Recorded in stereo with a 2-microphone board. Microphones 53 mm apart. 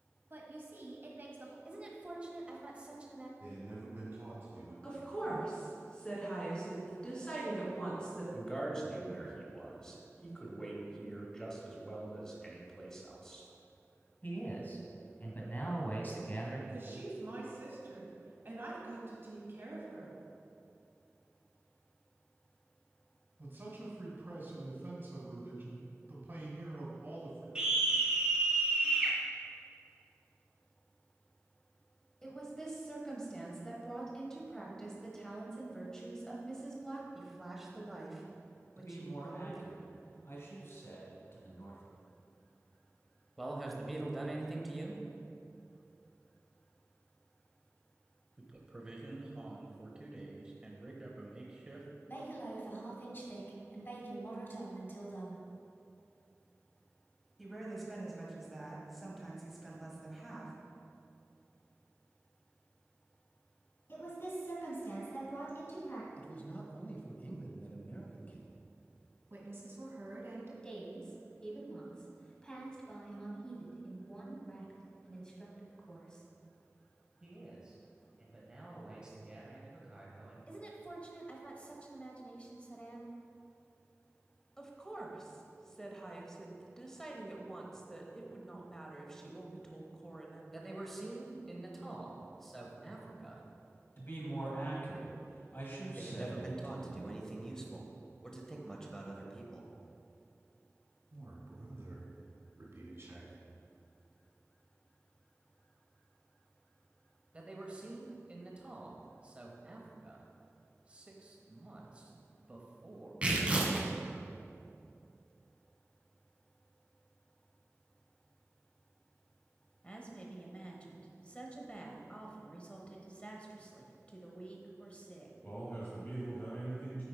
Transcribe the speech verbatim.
But you see, it begs the whole, isn't it fortunate I've got such an event? They had never been taught to do it. Of course, said Hyacinth, deciding at once that the guards knew where he was. He could wait here just as well as any place else. He is, and but now awaits the gathering. She's my sister, and I've got to take care of her. At such a free price in defense of religion, the pioneer of all the free. It was this circumstance that brought into practice the talents and virtues of Missus Blackby Flash the Knife, which be more accurate, I should have said to the northward. Well, has the beetle done anything to you? We put provisions on for two days and rigged up a makeshift. Make a loaf a half inch thick and bake in moderate oven until done. He rarely spent as much as that. Sometimes he spent less than half. It was this circumstance that brought into practice. It was not only from England that America came. Witnesses were heard and days, even months, passed by unheeded in one radical and instructive course. He is, and but now awaits the gathering of the cargo. Isn't it fortunate I've got such an imagination, said Anne? Of course, said Hyacinth, deciding at once that it would not matter if she only told Corin that they were seen in Natal, South Africa. To be more accurate, I should have never been taught to do anything useful, or to think much about other people. Poor brother, repeated Shaggy. That they were seen in Natal, South Africa, six months before. As may be imagined, such a battle often resulted disastrously to the weak or sick. Well, has the beetle done anything to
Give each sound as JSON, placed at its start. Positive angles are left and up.
{"t": 0.3, "sound": "a woman speaking", "side_deg": -45, "distance_m": 1.4}
{"t": 1.6, "sound": "a woman speaking", "side_deg": -25, "distance_m": 1.1}
{"t": 3.4, "sound": "a man speaking", "side_deg": -50, "distance_m": 2.0}
{"t": 4.8, "sound": "a woman speaking", "side_deg": 15, "distance_m": 2.5}
{"t": 8.3, "sound": "a man speaking", "side_deg": 15, "distance_m": 1.4}
{"t": 14.2, "sound": "a man speaking", "side_deg": 35, "distance_m": 1.7}
{"t": 16.7, "sound": "a woman speaking", "side_deg": -50, "distance_m": 2.0}
{"t": 23.4, "sound": "a man speaking", "side_deg": -45, "distance_m": 2.0}
{"t": 27.6, "sound": "a scream", "side_deg": -15, "distance_m": 1.2}
{"t": 32.2, "sound": "a woman speaking", "side_deg": 10, "distance_m": 1.3}
{"t": 37.1, "sound": "a woman speaking", "side_deg": -5, "distance_m": 1.0}
{"t": 38.8, "sound": "a man speaking", "side_deg": 55, "distance_m": 2.5}
{"t": 43.4, "sound": "a man speaking", "side_deg": 0, "distance_m": 0.9}
{"t": 48.4, "sound": "a man speaking", "side_deg": -20, "distance_m": 0.9}
{"t": 52.1, "sound": "a woman speaking", "side_deg": 45, "distance_m": 1.9}
{"t": 57.4, "sound": "a woman speaking", "side_deg": 0, "distance_m": 1.9}
{"t": 63.9, "sound": "a woman speaking", "side_deg": 50, "distance_m": 2.5}
{"t": 66.2, "sound": "a man speaking", "side_deg": 30, "distance_m": 1.2}
{"t": 69.3, "sound": "a woman speaking", "side_deg": -55, "distance_m": 1.9}
{"t": 70.6, "sound": "a woman speaking", "side_deg": 15, "distance_m": 1.7}
{"t": 77.2, "sound": "a man speaking", "side_deg": -15, "distance_m": 1.5}
{"t": 80.5, "sound": "a woman speaking", "side_deg": 25, "distance_m": 1.1}
{"t": 84.6, "sound": "a woman speaking", "side_deg": 10, "distance_m": 0.9}
{"t": 90.5, "sound": "a man speaking", "side_deg": 5, "distance_m": 1.1}
{"t": 94.0, "sound": "a man speaking", "side_deg": 40, "distance_m": 1.8}
{"t": 96.0, "sound": "a man speaking", "side_deg": 10, "distance_m": 1.0}
{"t": 101.1, "sound": "a man speaking", "side_deg": -60, "distance_m": 1.9}
{"t": 107.3, "sound": "a man speaking", "side_deg": -25, "distance_m": 1.0}
{"t": 113.2, "sound": "tearing paper", "side_deg": -25, "distance_m": 1.2}
{"t": 119.8, "sound": "a woman speaking", "side_deg": 25, "distance_m": 1.0}
{"t": 125.4, "sound": "a man speaking", "side_deg": 35, "distance_m": 1.5}